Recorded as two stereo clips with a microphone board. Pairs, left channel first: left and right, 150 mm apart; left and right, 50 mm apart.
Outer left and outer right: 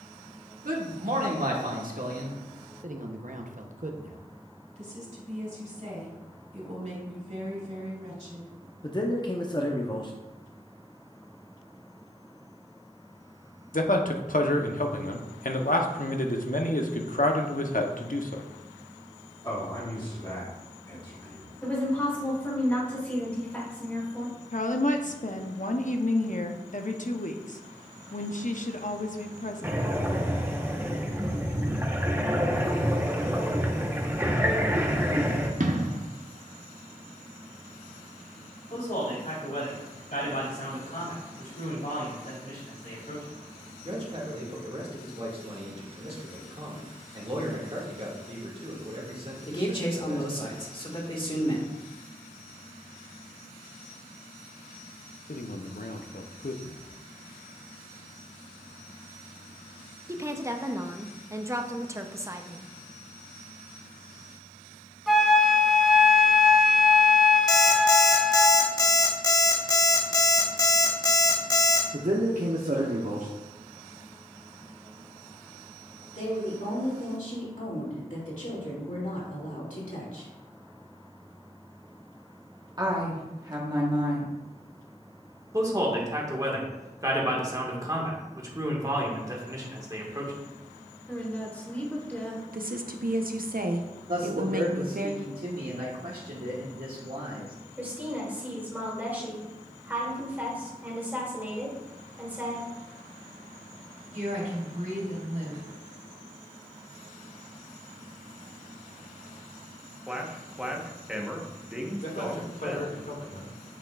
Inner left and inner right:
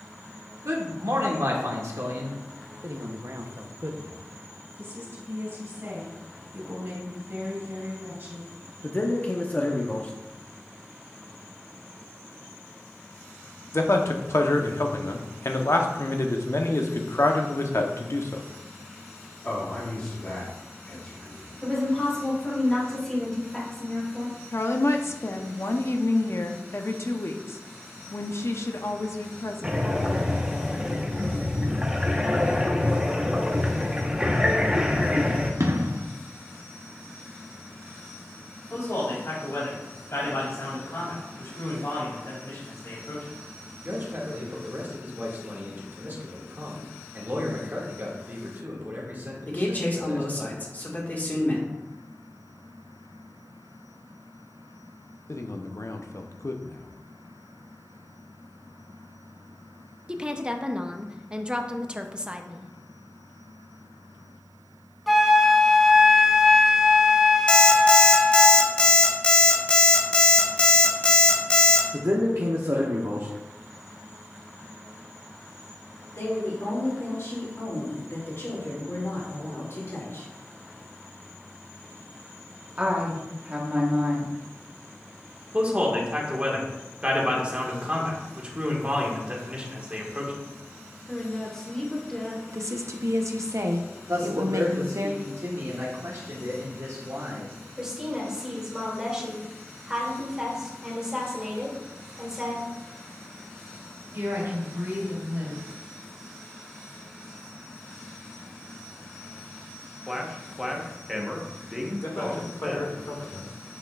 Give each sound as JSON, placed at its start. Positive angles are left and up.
{"t": 0.7, "sound": "a man speaking", "side_deg": -70, "distance_m": 1.3}
{"t": 2.8, "sound": "a man speaking", "side_deg": -60, "distance_m": 0.8}
{"t": 4.8, "sound": "a woman speaking", "side_deg": -50, "distance_m": 3.5}
{"t": 8.8, "sound": "a man speaking", "side_deg": 30, "distance_m": 0.7}
{"t": 13.7, "sound": "a man speaking", "side_deg": 65, "distance_m": 0.8}
{"t": 19.4, "sound": "a man speaking", "side_deg": 30, "distance_m": 1.5}
{"t": 21.6, "sound": "a woman speaking", "side_deg": 15, "distance_m": 3.0}
{"t": 24.5, "sound": "a woman speaking", "side_deg": 60, "distance_m": 0.7}
{"t": 29.6, "sound": "breathing", "side_deg": -15, "distance_m": 0.8}
{"t": 35.6, "sound": "an explosion", "side_deg": -60, "distance_m": 0.8}
{"t": 38.7, "sound": "a man speaking", "side_deg": 70, "distance_m": 3.5}
{"t": 43.9, "sound": "a man speaking", "side_deg": -40, "distance_m": 2.0}
{"t": 49.5, "sound": "a man speaking", "side_deg": 35, "distance_m": 1.7}
{"t": 55.3, "sound": "a man speaking", "side_deg": 75, "distance_m": 0.6}
{"t": 60.1, "sound": "a woman speaking", "side_deg": -20, "distance_m": 0.6}
{"t": 65.1, "sound": "a flute", "side_deg": 0, "distance_m": 0.9}
{"t": 67.5, "sound": "an alarm clock", "side_deg": 25, "distance_m": 1.0}
{"t": 71.9, "sound": "a man speaking", "side_deg": -60, "distance_m": 0.8}
{"t": 76.2, "sound": "a woman speaking", "side_deg": 60, "distance_m": 2.5}
{"t": 82.8, "sound": "a woman speaking", "side_deg": -30, "distance_m": 1.3}
{"t": 85.5, "sound": "a man speaking", "side_deg": -25, "distance_m": 1.6}
{"t": 91.1, "sound": "a woman speaking", "side_deg": 10, "distance_m": 1.5}
{"t": 92.5, "sound": "a woman speaking", "side_deg": -75, "distance_m": 0.8}
{"t": 94.1, "sound": "a man speaking", "side_deg": -75, "distance_m": 1.3}
{"t": 97.8, "sound": "a woman speaking", "side_deg": -10, "distance_m": 2.5}
{"t": 104.1, "sound": "a woman speaking", "side_deg": -65, "distance_m": 3.0}
{"t": 110.1, "sound": "a man speaking", "side_deg": -5, "distance_m": 1.0}
{"t": 112.0, "sound": "a man speaking", "side_deg": 65, "distance_m": 1.9}